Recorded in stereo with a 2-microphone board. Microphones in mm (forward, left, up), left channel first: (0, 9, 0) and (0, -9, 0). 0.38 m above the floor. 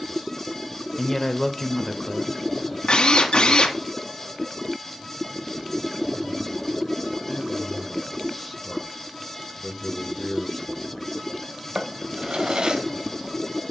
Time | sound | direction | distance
1.0 | a woman speaking | 15° left (ahead or behind) | 1.1 m
2.9 | a drill | 75° left (ahead or behind) | 1.4 m
7.3 | a man speaking | 10° right (ahead or behind) | 1.6 m
11.8 | a drawer | 55° right (ahead or behind) | 0.7 m